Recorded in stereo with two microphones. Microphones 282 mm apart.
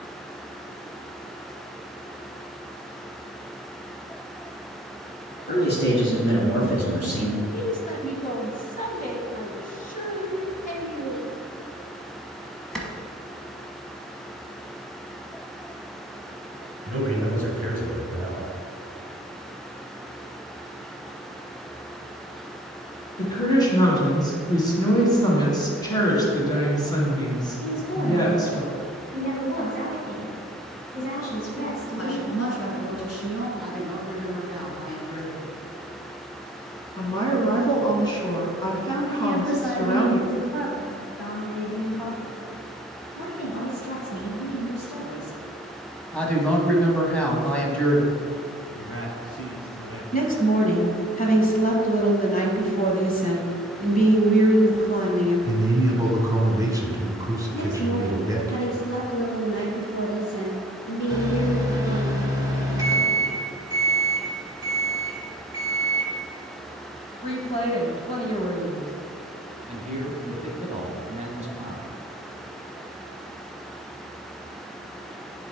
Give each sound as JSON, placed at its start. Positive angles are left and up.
{"t": 5.5, "sound": "a man speaking", "side_deg": 35, "distance_m": 2.5}
{"t": 7.4, "sound": "a woman speaking", "side_deg": 30, "distance_m": 1.1}
{"t": 12.8, "sound": "a clap", "side_deg": 0, "distance_m": 1.0}
{"t": 16.9, "sound": "a man speaking", "side_deg": -30, "distance_m": 1.5}
{"t": 23.2, "sound": "a woman speaking", "side_deg": 15, "distance_m": 2.0}
{"t": 27.6, "sound": "a woman speaking", "side_deg": 35, "distance_m": 1.9}
{"t": 32.0, "sound": "a woman speaking", "side_deg": 60, "distance_m": 2.0}
{"t": 33.6, "sound": "a man speaking", "side_deg": 0, "distance_m": 2.5}
{"t": 37.0, "sound": "a woman speaking", "side_deg": 15, "distance_m": 1.7}
{"t": 39.2, "sound": "a woman speaking", "side_deg": 0, "distance_m": 1.5}
{"t": 43.1, "sound": "a woman speaking", "side_deg": 55, "distance_m": 1.9}
{"t": 46.1, "sound": "a man speaking", "side_deg": 5, "distance_m": 1.1}
{"t": 48.7, "sound": "a man speaking", "side_deg": 50, "distance_m": 1.5}
{"t": 50.1, "sound": "a woman speaking", "side_deg": 30, "distance_m": 1.2}
{"t": 55.5, "sound": "a man speaking", "side_deg": -10, "distance_m": 1.3}
{"t": 57.5, "sound": "a woman speaking", "side_deg": 45, "distance_m": 1.8}
{"t": 61.1, "sound": "a microwave", "side_deg": -10, "distance_m": 1.1}
{"t": 67.2, "sound": "a woman speaking", "side_deg": 20, "distance_m": 1.1}
{"t": 69.7, "sound": "a man speaking", "side_deg": -25, "distance_m": 1.0}